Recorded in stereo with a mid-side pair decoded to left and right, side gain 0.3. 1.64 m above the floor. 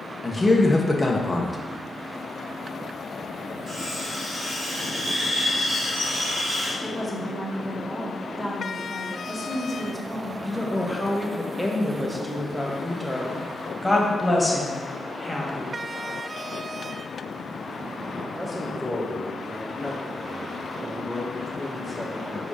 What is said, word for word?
And here you have begun upon it. It wasn't planned at all. That was planned as soon as it was born. You don't know how we could end the list without you, darling. God bless him. Happy. That's adorable. No.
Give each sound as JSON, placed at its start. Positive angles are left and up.
{"t": 0.2, "sound": "a man speaking", "azimuth_deg": 10, "distance_m": 1.2}
{"t": 3.7, "sound": "cutlery clinking", "azimuth_deg": -70, "distance_m": 2.5}
{"t": 6.8, "sound": "a woman speaking", "azimuth_deg": -15, "distance_m": 2.5}
{"t": 10.4, "sound": "a woman speaking", "azimuth_deg": -10, "distance_m": 1.7}
{"t": 13.8, "sound": "a woman speaking", "azimuth_deg": 10, "distance_m": 2.5}
{"t": 18.4, "sound": "a man speaking", "azimuth_deg": -5, "distance_m": 2.0}